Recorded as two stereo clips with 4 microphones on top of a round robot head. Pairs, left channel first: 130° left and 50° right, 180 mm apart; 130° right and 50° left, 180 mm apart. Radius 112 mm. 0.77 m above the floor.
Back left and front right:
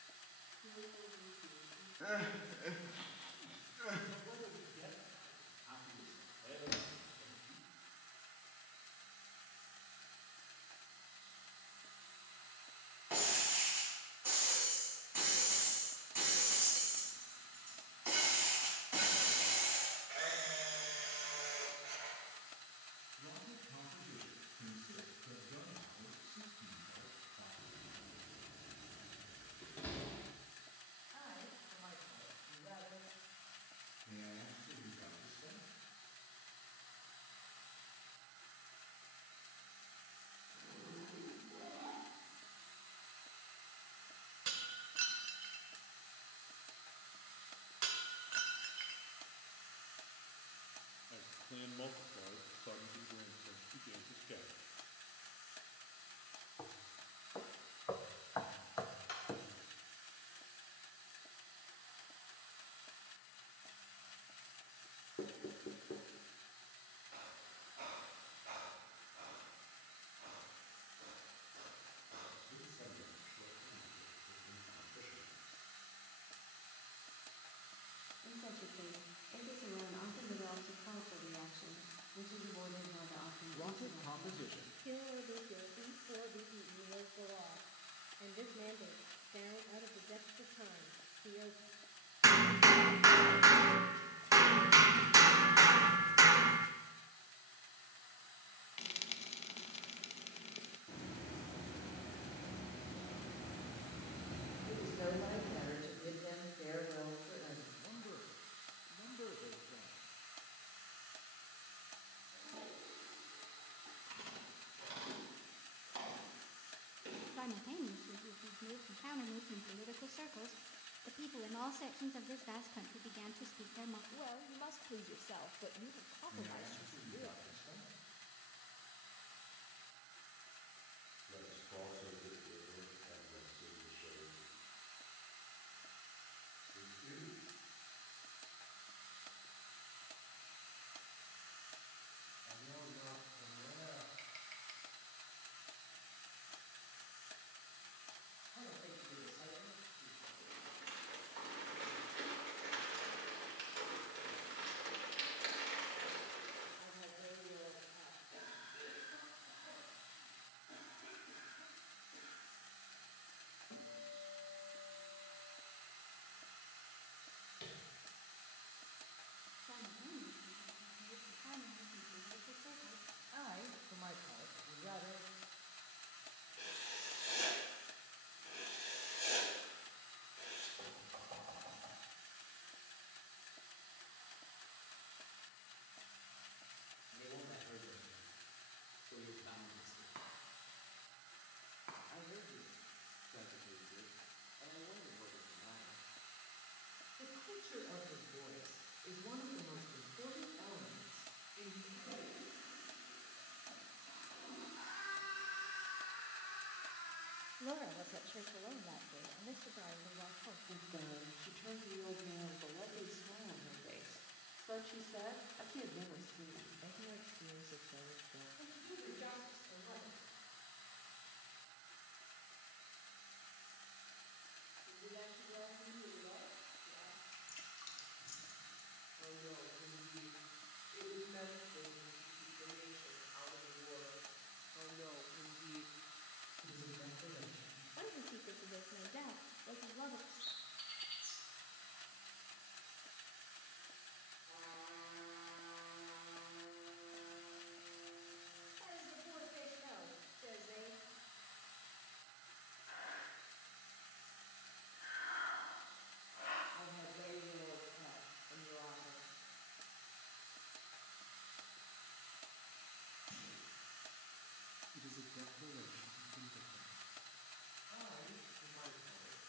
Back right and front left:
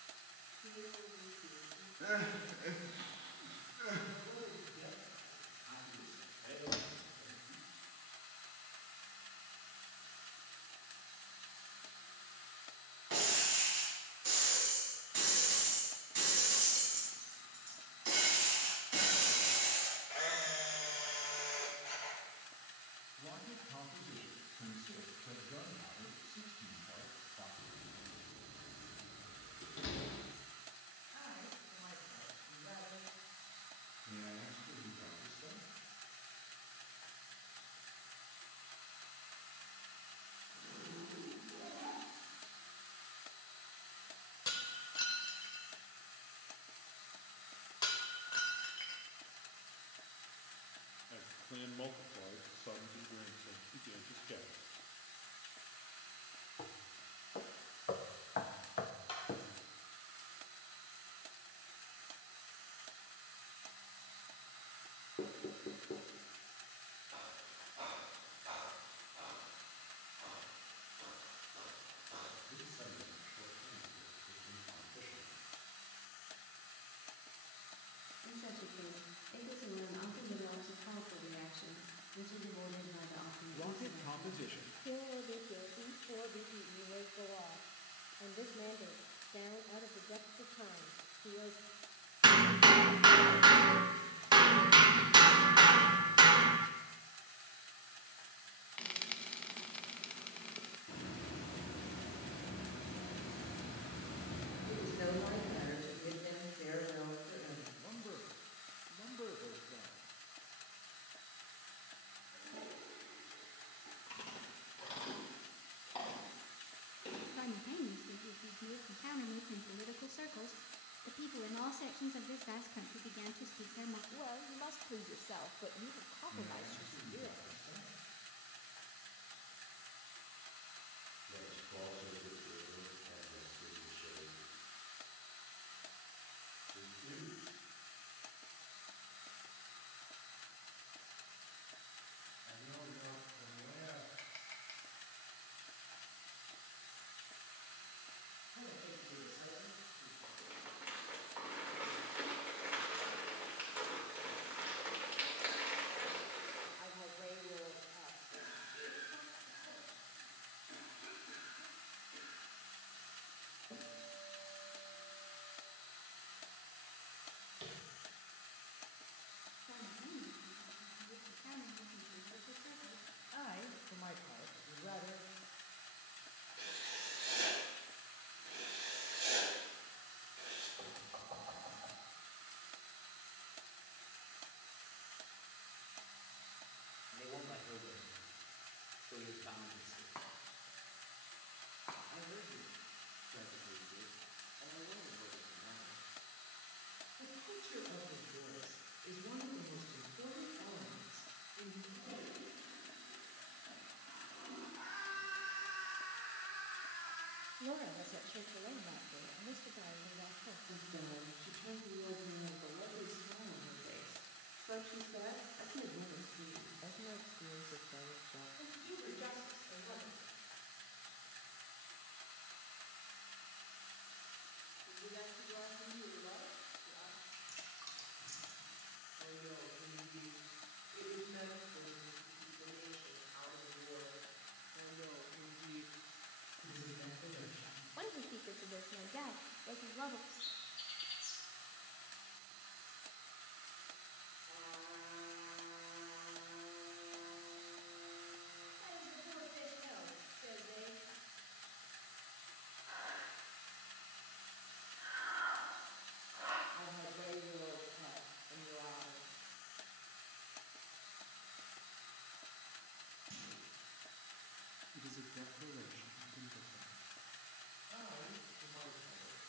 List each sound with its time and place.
0.6 s a woman speaking: straight ahead, 2.5 m
2.0 s crying: 35° left, 1.5 m
4.1 s a man speaking: 35° left, 5.5 m
6.7 s a door slam: 160° left, 0.8 m
13.1 s breaking glass: 30° left, 4.5 m
20.1 s a camera shutter: 75° right, 3 m
23.2 s a man speaking: 45° right, 3.5 m
27.6 s a door slam: 150° right, 0.9 m
31.1 s a man speaking: 45° left, 5 m
34.0 s a man speaking: 100° left, 4 m
40.5 s a zipper: 10° left, 3.5 m
44.5 s breaking glass: 65° right, 1.0 m
51.1 s a man speaking: straight behind, 1.0 m
56.6 s knocking: 160° right, 0.7 m
59.1 s a clap: 165° left, 1.9 m
65.2 s knocking: straight behind, 1.2 m
67.1 s breathing: 10° right, 1.5 m
72.5 s a man speaking: 140° left, 5 m
78.2 s a woman speaking: 160° right, 1.9 m
83.5 s a man speaking: 165° right, 0.9 m
84.8 s a woman speaking: 80° right, 1.0 m
92.2 s hammering: 10° left, 0.7 m
98.8 s frying: 150° left, 0.6 m
100.9 s a hiss: 170° right, 4 m
104.7 s a woman speaking: 160° right, 3 m
107.8 s a man speaking: 160° left, 0.9 m
112.3 s a toilet flushing: 15° left, 1.5 m
114.1 s chewing: 75° right, 3 m
117.4 s a woman speaking: 140° right, 0.7 m
124.1 s a woman speaking: straight behind, 0.5 m
126.3 s a man speaking: 145° right, 1.8 m
131.3 s a man speaking: 55° left, 5 m
136.7 s a man speaking: 110° left, 3.5 m
142.4 s a man speaking: 70° left, 4.5 m
144.2 s tapping: 60° right, 1.1 m
148.5 s a man speaking: 60° left, 4.5 m
150.2 s a rattle: 30° right, 3 m
156.8 s a woman speaking: 40° right, 2.5 m
158.3 s a cough: 90° left, 6.5 m
163.7 s a guitar: 130° left, 3 m
167.6 s tapping: 105° left, 2.0 m
169.7 s a woman speaking: 120° right, 1.4 m
173.3 s a man speaking: 100° right, 1.3 m
176.6 s writing: 80° left, 2 m
180.8 s knocking: straight ahead, 4 m
187.1 s a man speaking: 145° left, 2.5 m
190.2 s a chime: 55° right, 1.9 m
192.1 s a man speaking: 75° left, 2.0 m
197.2 s a woman speaking: 30° left, 2.5 m
201.8 s a toilet flushing: 85° left, 4.5 m
204.8 s a scream: 135° left, 4 m
207.6 s a woman speaking: 30° left, 1.1 m
210.7 s a woman speaking: 45° left, 1.8 m
216.8 s a woman speaking: 50° right, 1.0 m
218.6 s a woman speaking: 175° left, 4 m
224.9 s a woman speaking: 85° right, 2.5 m
227.3 s dripping: 125° left, 1.2 m
229.2 s a woman speaking: 60° left, 5 m
234.8 s a woman speaking: 35° left, 1.2 m
236.6 s a man speaking: 165° right, 3.5 m
238.0 s a woman speaking: 145° left, 0.9 m
240.3 s a bird: 145° right, 1.8 m
244.5 s a trumpet: 5° right, 3 m
248.8 s a woman speaking: 25° left, 2.5 m
252.9 s breathing: 120° left, 1.5 m
256.7 s a woman speaking: 90° left, 1.6 m
263.3 s a clunk: 50° left, 2.5 m
264.9 s a man speaking: 5° left, 1.2 m
267.9 s a man speaking: 110° left, 4.5 m